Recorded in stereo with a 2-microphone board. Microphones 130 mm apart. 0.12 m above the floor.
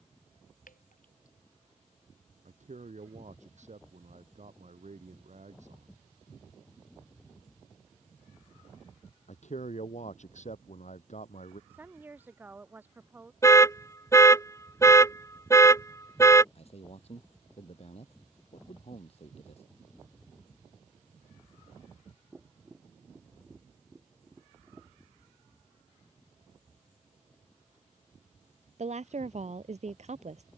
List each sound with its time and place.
0.7 s dripping: 85° left
2.5 s a man speaking: 65° right (ahead or behind)
9.3 s a man speaking: 65° left (ahead or behind)
11.7 s a woman speaking: 15° right (ahead or behind)
13.4 s an alarm: 25° left (ahead or behind)
16.6 s a man speaking: 50° left (ahead or behind)
22.3 s tapping: 15° right (ahead or behind)
28.8 s a woman speaking: 60° right (ahead or behind)